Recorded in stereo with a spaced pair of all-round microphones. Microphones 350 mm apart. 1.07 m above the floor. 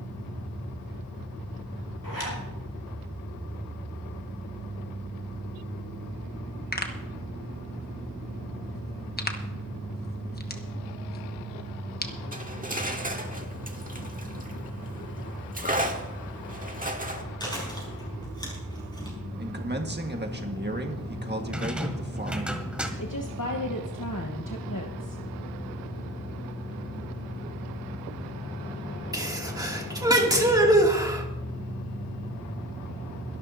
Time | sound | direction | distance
2.0 | a zipper | 85° left | 5.5 m
6.7 | a pop | 25° left (ahead or behind) | 1.3 m
12.3 | cutlery clinking | 25° right (ahead or behind) | 1.3 m
17.4 | chewing | 10° left (ahead or behind) | 5.5 m
19.4 | a man speaking | 30° right (ahead or behind) | 1.5 m
21.5 | a rattle | 5° right (ahead or behind) | 1.6 m
23.0 | a woman speaking | 60° left (ahead or behind) | 1.1 m
29.1 | a sneeze | 10° right (ahead or behind) | 2.5 m